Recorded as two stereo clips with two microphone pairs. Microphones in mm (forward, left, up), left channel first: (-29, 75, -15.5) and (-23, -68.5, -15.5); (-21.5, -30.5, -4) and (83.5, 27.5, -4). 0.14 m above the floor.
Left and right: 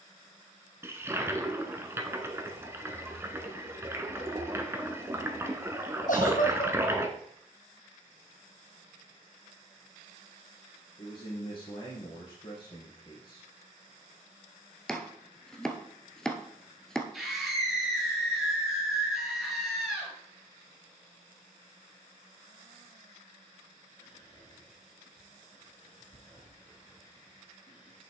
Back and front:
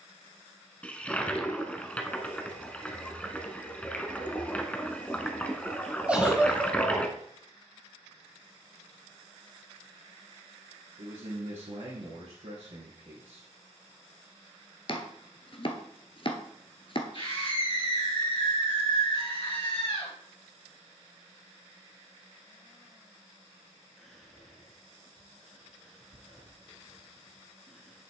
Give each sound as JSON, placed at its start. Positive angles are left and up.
{"t": 0.8, "sound": "a toilet flushing", "azimuth_deg": -95, "distance_m": 0.9}
{"t": 6.1, "sound": "a giggle", "azimuth_deg": 105, "distance_m": 1.5}
{"t": 11.0, "sound": "a man speaking", "azimuth_deg": 50, "distance_m": 3.0}
{"t": 14.9, "sound": "chopping", "azimuth_deg": 175, "distance_m": 0.9}
{"t": 17.1, "sound": "a scream", "azimuth_deg": 180, "distance_m": 2.5}
{"t": 24.0, "sound": "whispering", "azimuth_deg": 120, "distance_m": 1.4}